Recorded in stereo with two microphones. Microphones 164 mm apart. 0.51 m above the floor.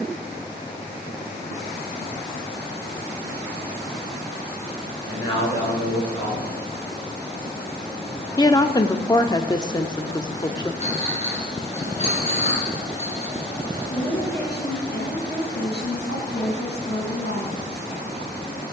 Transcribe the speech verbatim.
And now down the road down. He had often before had this sense of physical truth.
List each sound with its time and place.
5.1 s a man speaking: 30° left (ahead or behind), 7 m
8.4 s a woman speaking: 25° left (ahead or behind), 0.7 m
10.8 s a clink: 35° left (ahead or behind), 5 m
13.9 s a woman speaking: 75° left (ahead or behind), 4 m